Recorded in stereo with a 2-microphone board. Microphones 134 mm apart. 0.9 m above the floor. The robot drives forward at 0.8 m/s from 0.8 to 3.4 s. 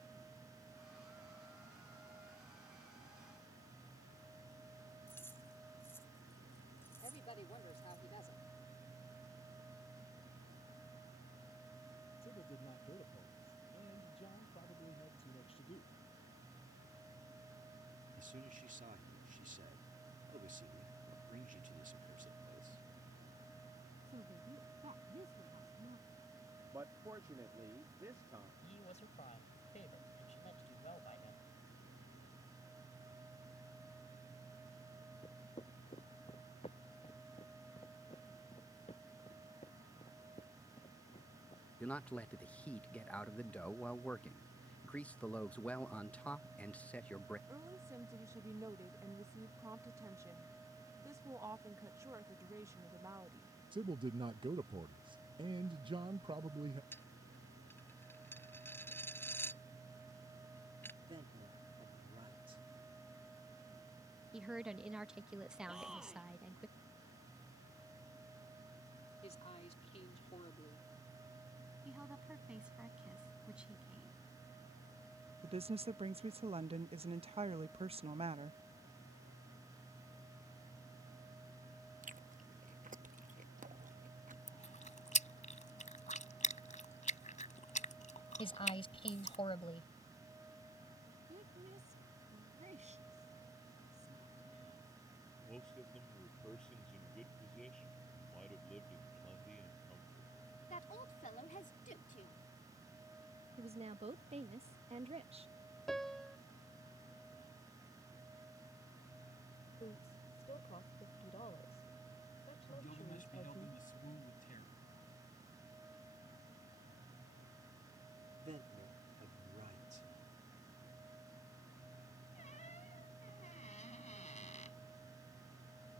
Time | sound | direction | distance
5.1 | keys jangling | 20° left (ahead or behind) | ?
7.0 | a woman speaking | 50° left (ahead or behind) | ?
12.2 | a man speaking | 45° left (ahead or behind) | ?
18.2 | a man speaking | 75° right (ahead or behind) | ?
24.1 | a woman speaking | 55° right (ahead or behind) | ?
26.7 | a man speaking | 25° right (ahead or behind) | ?
28.6 | a woman speaking | 60° left (ahead or behind) | ?
35.2 | footsteps | 45° left (ahead or behind) | ?
41.8 | a man speaking | 10° left (ahead or behind) | ?
47.5 | a woman speaking | 20° right (ahead or behind) | ?
53.7 | a man speaking | 35° right (ahead or behind) | ?
56.9 | a dropped coin | 15° left (ahead or behind) | ?
61.0 | a man speaking | 40° right (ahead or behind) | ?
64.3 | a woman speaking | 5° right (ahead or behind) | ?
65.7 | a shout | 5° right (ahead or behind) | ?
69.2 | a woman speaking | 50° left (ahead or behind) | ?
71.8 | a woman speaking | 5° right (ahead or behind) | ?
75.4 | a woman speaking | 50° right (ahead or behind) | ?
82.0 | chewing | 75° right (ahead or behind) | ?
84.5 | chewing | 65° left (ahead or behind) | ?
88.4 | a woman speaking | 45° left (ahead or behind) | ?
91.3 | a woman speaking | 60° right (ahead or behind) | ?
95.5 | a man speaking | 5° left (ahead or behind) | ?
100.7 | a woman speaking | 65° left (ahead or behind) | ?
103.6 | a woman speaking | 50° right (ahead or behind) | ?
105.9 | a piano | centre (ahead or behind) | ?
109.8 | a woman speaking | 55° left (ahead or behind) | ?
112.7 | a man speaking | 80° left | ?
118.4 | a man speaking | 60° right (ahead or behind) | ?
122.3 | a squeak | 65° left (ahead or behind) | ?